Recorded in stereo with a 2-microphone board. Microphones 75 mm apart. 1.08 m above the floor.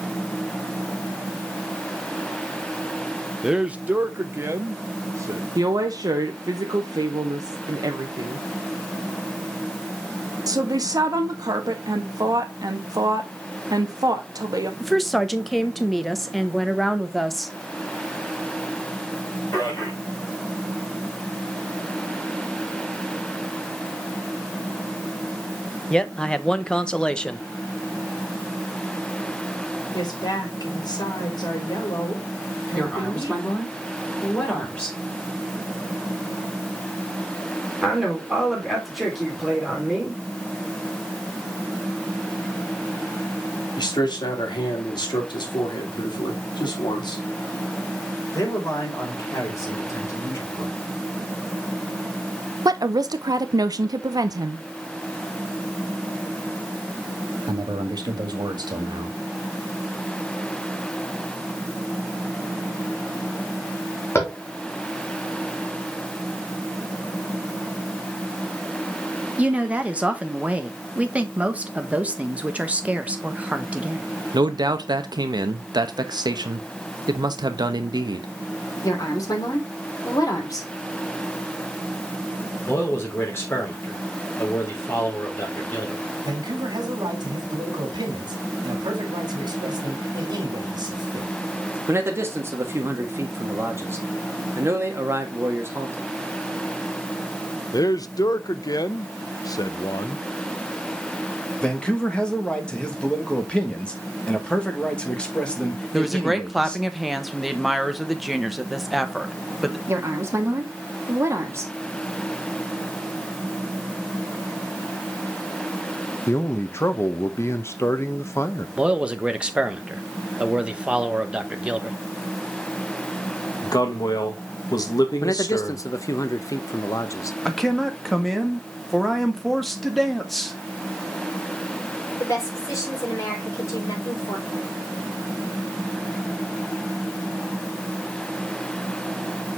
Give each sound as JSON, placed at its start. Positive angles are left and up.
{"t": 3.4, "sound": "a man speaking", "side_deg": -5, "distance_m": 0.6}
{"t": 5.5, "sound": "a woman speaking", "side_deg": -55, "distance_m": 0.9}
{"t": 10.5, "sound": "a woman speaking", "side_deg": -55, "distance_m": 1.3}
{"t": 14.8, "sound": "a woman speaking", "side_deg": 5, "distance_m": 0.9}
{"t": 19.5, "sound": "a man speaking", "side_deg": 45, "distance_m": 3.5}
{"t": 25.9, "sound": "a man speaking", "side_deg": 10, "distance_m": 0.7}
{"t": 29.9, "sound": "a woman speaking", "side_deg": 65, "distance_m": 3.5}
{"t": 32.7, "sound": "a woman speaking", "side_deg": 15, "distance_m": 4.0}
{"t": 37.8, "sound": "a man speaking", "side_deg": -5, "distance_m": 3.5}
{"t": 43.8, "sound": "a man speaking", "side_deg": 80, "distance_m": 2.0}
{"t": 48.3, "sound": "a man speaking", "side_deg": 40, "distance_m": 4.0}
{"t": 52.6, "sound": "a woman speaking", "side_deg": -60, "distance_m": 0.6}
{"t": 57.5, "sound": "a man speaking", "side_deg": -70, "distance_m": 1.7}
{"t": 64.2, "sound": "tapping", "side_deg": 40, "distance_m": 2.5}
{"t": 69.4, "sound": "a woman speaking", "side_deg": -20, "distance_m": 1.0}
{"t": 74.3, "sound": "a man speaking", "side_deg": -70, "distance_m": 0.8}
{"t": 78.8, "sound": "a woman speaking", "side_deg": 55, "distance_m": 2.5}
{"t": 82.7, "sound": "a man speaking", "side_deg": 30, "distance_m": 3.0}
{"t": 86.2, "sound": "a man speaking", "side_deg": -80, "distance_m": 2.5}
{"t": 91.9, "sound": "a man speaking", "side_deg": -35, "distance_m": 1.6}
{"t": 97.7, "sound": "a man speaking", "side_deg": 55, "distance_m": 0.6}
{"t": 101.6, "sound": "a man speaking", "side_deg": 15, "distance_m": 1.6}
{"t": 105.9, "sound": "a woman speaking", "side_deg": 0, "distance_m": 0.9}
{"t": 109.9, "sound": "a woman speaking", "side_deg": -40, "distance_m": 1.7}
{"t": 116.3, "sound": "a man speaking", "side_deg": 40, "distance_m": 0.9}
{"t": 118.8, "sound": "a man speaking", "side_deg": -15, "distance_m": 0.9}
{"t": 123.6, "sound": "a man speaking", "side_deg": 60, "distance_m": 1.5}
{"t": 125.2, "sound": "a man speaking", "side_deg": 50, "distance_m": 0.6}
{"t": 127.5, "sound": "a man speaking", "side_deg": 0, "distance_m": 1.4}
{"t": 132.2, "sound": "a woman speaking", "side_deg": 45, "distance_m": 4.0}